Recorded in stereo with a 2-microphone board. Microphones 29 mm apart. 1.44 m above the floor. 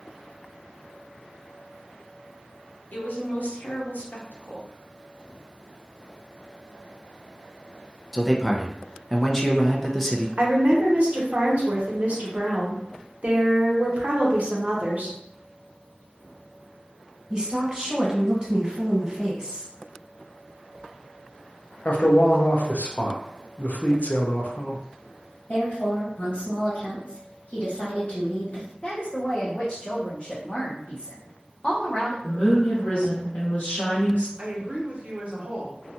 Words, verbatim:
It was the most terrible spectacle. So they parted, and when she arrived at the city... I remember Mister Farnsworth and Mister Brown. There were probably some others. He stopped short and looked me full in the face. After walling off this spot, the fleet sailed off home. Therefore, on small accounts, he decided to leave them. That is the way in which children should learn, he said. All around the moon had risen and was shining. I agree with you as a whole.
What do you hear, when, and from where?
2.9 s a woman speaking: 75° left (ahead or behind), 0.8 m
8.1 s a man speaking: 10° left (ahead or behind), 0.5 m
10.4 s a woman speaking: 55° right (ahead or behind), 0.8 m
17.3 s a woman speaking: 25° right (ahead or behind), 1.1 m
21.9 s a man speaking: 60° left (ahead or behind), 0.6 m
25.5 s a woman speaking: 70° left (ahead or behind), 1.2 m
28.8 s a woman speaking: 25° left (ahead or behind), 0.7 m
32.2 s a woman speaking: 60° left (ahead or behind), 0.8 m
34.4 s a woman speaking: 45° right (ahead or behind), 0.9 m